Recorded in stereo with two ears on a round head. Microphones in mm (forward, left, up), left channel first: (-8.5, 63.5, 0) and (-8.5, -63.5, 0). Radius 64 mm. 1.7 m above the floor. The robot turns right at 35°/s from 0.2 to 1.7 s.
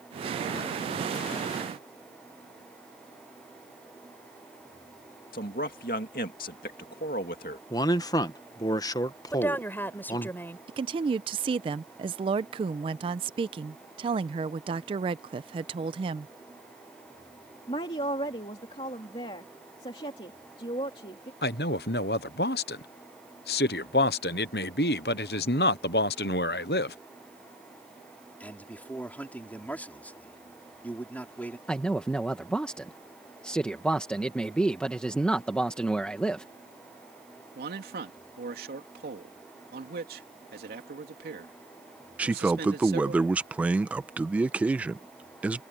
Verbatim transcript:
Some rough young imps had picked a quarrel with her. One in front bore a short pole. Put down your hat, Mister Germain. He continued to see them as Lord Combe went on speaking, telling her what Doctor Redcliffe had told him. Mighty already was the column there. Sacchetti, Giuochi. I know of no other Boston. City of Boston it may be, but it is not the Boston where I live. And before hunting them mercilessly, you would not wait. I know of no other Boston. City of Boston it may be, but it is not the Boston where I live. One in front bore a short pole, on which, as it afterwards appeared, she felt that the weather was playing up to the occasion, as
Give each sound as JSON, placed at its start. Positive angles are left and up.
{"t": 5.3, "sound": "a man speaking", "side_deg": 65}
{"t": 7.7, "sound": "a man speaking", "side_deg": 25}
{"t": 9.3, "sound": "a woman speaking", "side_deg": 15}
{"t": 10.7, "sound": "a woman speaking", "side_deg": -35}
{"t": 17.7, "sound": "a woman speaking", "side_deg": 35}
{"t": 21.4, "sound": "a man speaking", "side_deg": 80}
{"t": 28.4, "sound": "a man speaking", "side_deg": 10}
{"t": 31.7, "sound": "a man speaking", "side_deg": 5}
{"t": 37.5, "sound": "a man speaking", "side_deg": -80}
{"t": 42.2, "sound": "a man speaking", "side_deg": -10}